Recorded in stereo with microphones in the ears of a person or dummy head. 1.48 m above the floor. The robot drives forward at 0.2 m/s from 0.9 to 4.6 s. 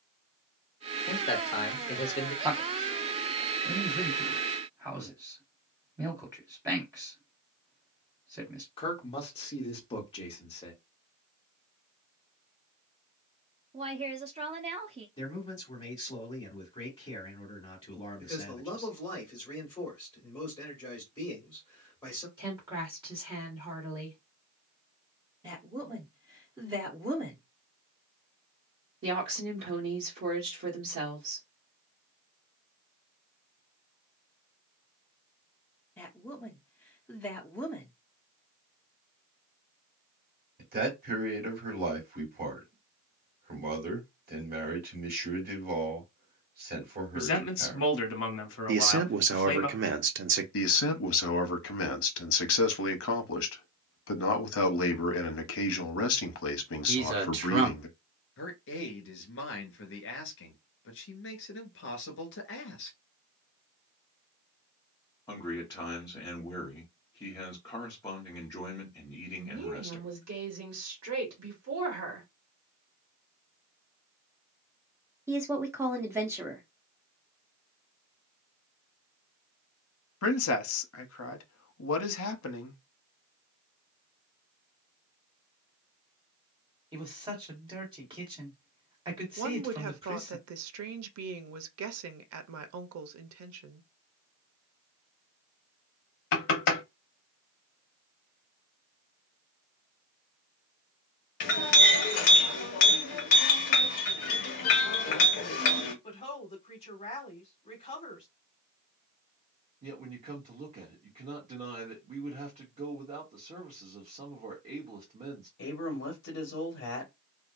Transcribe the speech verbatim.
Since that time, it has been declining. Many drinking houses, mail coaches, banks, said Mister Kirk must see this book, Jason said. Why, here's Estrella and Alki. Their movements were made slowly and with great care in order not to alarm the savages. Because the love of life is reinforced in most energized beings by some... Temp grasped his hand heartily. That woman, that woman. The oxen and ponies foraged for themselves. That woman, that woman. At that period of her life we parted. Her mother, then married to Monsieur Duval, sent for her. Resentments smoldered among them for a the while. Ascent was, however, commenced and su- the ascent was, however, commenced and successfully accomplished, but not without labor and an occasional resting place being He's sought for Trump. breathing. Her aid is mine for the asking, but she makes it impossible to ask. Hungry at times and weary, he has corresponding enjoyment in eating and Miriam resting. Was gazing straight before her. He is what we call an adventurer. Princess, I cried, what is happening? It was such a dirty kitchen. I could see One it would from have the thought prison. That this strange being was guessing at my uncle's intention. But ho, the creature rallies, recovers. Yet when you come to look at it, you cannot deny that we would have to go without the services of some of our ablest men. Abram lifted his old hat,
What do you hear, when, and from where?
1.1 s a man speaking: 30° left (ahead or behind), 0.9 m; by 2.3 s 40° left (ahead or behind), 0.7 m
2.4 s a man speaking: 20° right (ahead or behind), 0.9 m; by 8.7 s 10° right (ahead or behind), 1.3 m
8.8 s a man speaking: 35° left (ahead or behind), 0.9 m
13.7 s a woman speaking: 30° right (ahead or behind), 0.6 m
15.2 s a man speaking: 30° left (ahead or behind), 1.6 m
18.2 s a man speaking: 25° left (ahead or behind), 1.4 m
22.4 s a woman speaking: 25° right (ahead or behind), 1.2 m
25.4 s a woman speaking: 20° right (ahead or behind), 1.1 m
29.0 s a woman speaking: 60° right (ahead or behind), 1.1 m
36.0 s a woman speaking: 10° left (ahead or behind), 0.7 m
40.6 s a man speaking: 45° right (ahead or behind), 1.6 m
47.1 s a man speaking: 60° left (ahead or behind), 0.7 m
48.7 s a man speaking: 60° right (ahead or behind), 0.6 m
50.5 s a man speaking: 70° left (ahead or behind), 0.7 m
56.9 s a man speaking: 65° right (ahead or behind), 1.0 m
58.4 s a man speaking: 70° left (ahead or behind), 1.1 m
65.3 s a man speaking: 25° left (ahead or behind), 0.9 m
69.3 s a woman speaking: 80° right, 1.1 m
75.3 s a woman speaking: 10° right (ahead or behind), 0.7 m
80.2 s a man speaking: 75° left (ahead or behind), 0.7 m
86.9 s a man speaking: 20° right (ahead or behind), 1.2 m
89.4 s a woman speaking: 80° right, 0.5 m
96.3 s knocking: 60° left (ahead or behind), 0.8 m
101.4 s a clink: 60° left (ahead or behind), 0.8 m
106.0 s a woman speaking: 35° left (ahead or behind), 1.4 m
109.8 s a man speaking: 35° right (ahead or behind), 0.9 m
115.6 s a man speaking: 75° left (ahead or behind), 1.0 m